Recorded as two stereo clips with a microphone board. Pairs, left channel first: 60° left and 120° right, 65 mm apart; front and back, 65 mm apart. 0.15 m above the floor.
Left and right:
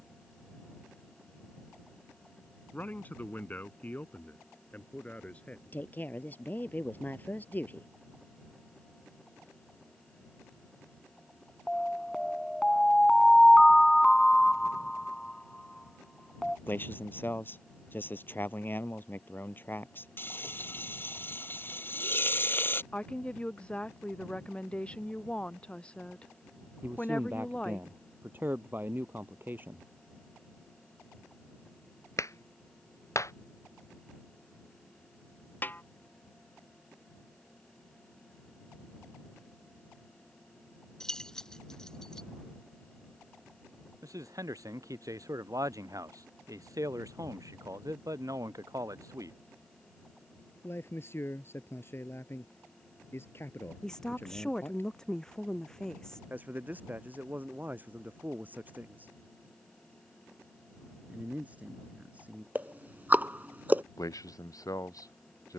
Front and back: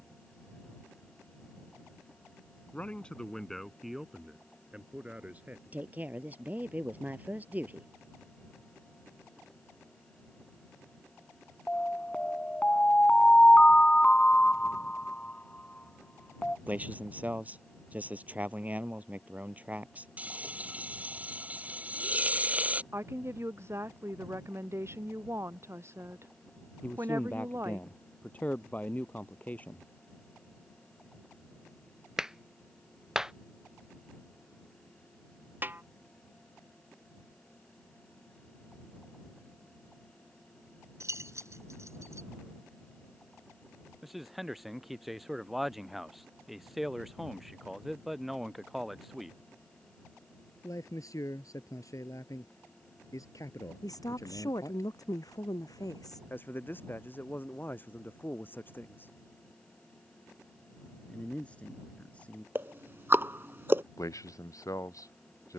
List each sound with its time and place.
2.7 s a man speaking: 35° left; by 5.6 s 125° left
5.7 s a woman speaking: 120° left
11.7 s an alarm: 10° right
16.7 s a man speaking: 115° left
20.2 s frying: 115° left
22.9 s a woman speaking: 135° left
26.8 s a man speaking: 65° right
32.2 s a clap: 100° left
35.6 s a snare drum: 120° left
41.0 s keys jangling: 140° left
44.0 s a man speaking: 90° right
50.6 s a man speaking: 15° left
53.8 s a woman speaking: 20° right
56.3 s a man speaking: 55° right
61.1 s a man speaking: 60° right
62.5 s ticking: 160° right
64.0 s a man speaking: 35° left